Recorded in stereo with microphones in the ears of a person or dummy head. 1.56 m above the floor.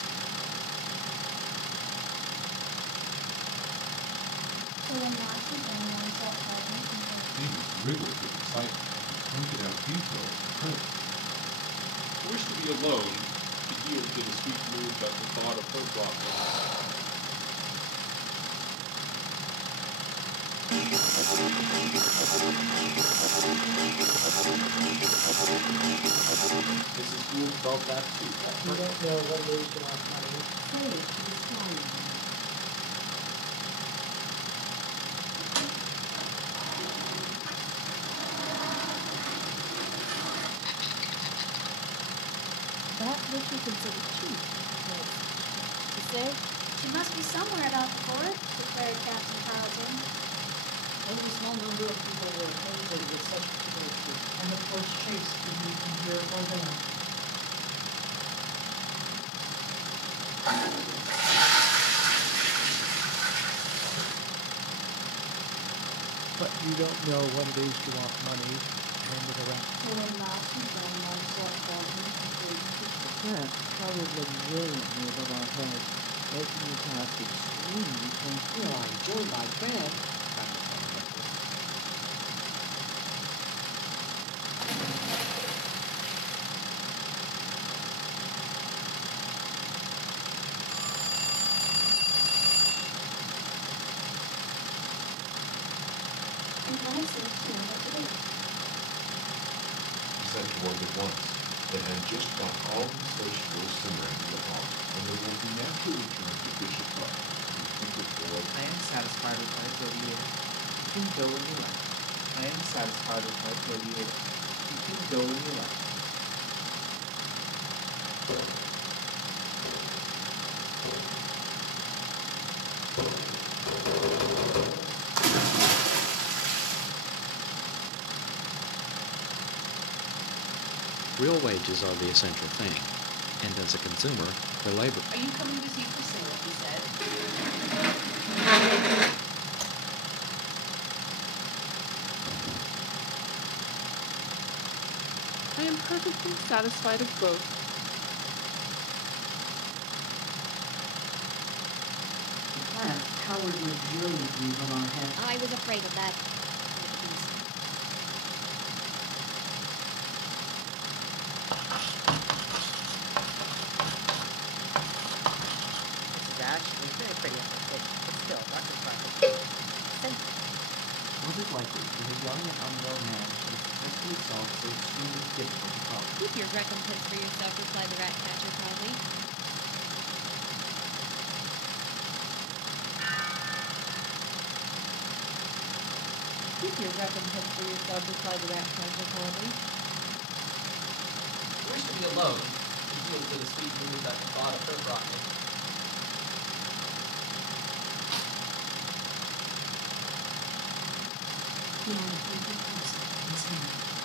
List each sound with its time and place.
4.8 s a woman speaking: 50° right (ahead or behind), 3 m
7.3 s a man speaking: 60° right (ahead or behind), 6 m
12.2 s a man speaking: 50° right (ahead or behind), 4.5 m
16.2 s breathing: 25° left (ahead or behind), 2.0 m
20.7 s an alarm: 40° right (ahead or behind), 0.7 m
26.9 s a man speaking: 30° right (ahead or behind), 4 m
28.4 s a man speaking: 50° right (ahead or behind), 5 m
30.6 s a woman speaking: 45° right (ahead or behind), 2.5 m
35.4 s keys jangling: 80° right, 2 m
40.6 s a squeak: 50° left (ahead or behind), 0.8 m
42.9 s a woman speaking: 25° right (ahead or behind), 1.5 m
46.8 s a woman speaking: 65° right (ahead or behind), 1.5 m
51.0 s a man speaking: 65° right (ahead or behind), 3.5 m
54.4 s a woman speaking: 70° right (ahead or behind), 6.5 m
60.4 s a toilet flushing: 65° right (ahead or behind), 4 m
66.4 s a man speaking: 55° right (ahead or behind), 0.6 m
69.8 s a woman speaking: 80° right, 3 m
73.0 s a woman speaking: 20° right (ahead or behind), 1.0 m
78.5 s a man speaking: 25° left (ahead or behind), 2 m
84.6 s a splash: 5° right (ahead or behind), 2.5 m
90.7 s a phone ringing: 65° right (ahead or behind), 6.5 m
96.7 s a woman speaking: 90° right, 7.5 m
100.2 s a man speaking: 50° right (ahead or behind), 5 m
105.4 s a man speaking: 35° right (ahead or behind), 3.5 m
108.5 s a man speaking: 60° right (ahead or behind), 2 m
112.3 s a man speaking: 40° right (ahead or behind), 3 m
118.3 s tapping: 85° left, 0.6 m
125.2 s a splash: 75° right (ahead or behind), 2.0 m
131.2 s a man speaking: 60° left (ahead or behind), 0.5 m
135.1 s a woman speaking: 85° right, 7.5 m
137.0 s a squeak: 5° right (ahead or behind), 1.8 m
139.6 s tapping: 80° right, 8.5 m
142.3 s a thud: 20° right (ahead or behind), 1.4 m
145.6 s a woman speaking: 65° left (ahead or behind), 0.5 m
152.6 s a woman speaking: 5° right (ahead or behind), 4 m
155.2 s a woman speaking: 40° right (ahead or behind), 0.8 m
161.5 s writing: 80° right, 0.9 m
166.2 s a man speaking: 60° right (ahead or behind), 0.9 m
169.2 s a cowbell: centre (ahead or behind), 0.6 m
171.2 s a man speaking: 35° right (ahead or behind), 1.4 m
176.2 s a woman speaking: 45° right (ahead or behind), 0.8 m
183.0 s a bell: 75° right (ahead or behind), 5.5 m
186.6 s a woman speaking: 15° right (ahead or behind), 1.7 m
191.6 s a man speaking: 80° right, 8 m
198.1 s a snare drum: 60° right (ahead or behind), 3 m
201.8 s a woman speaking: 80° right, 8 m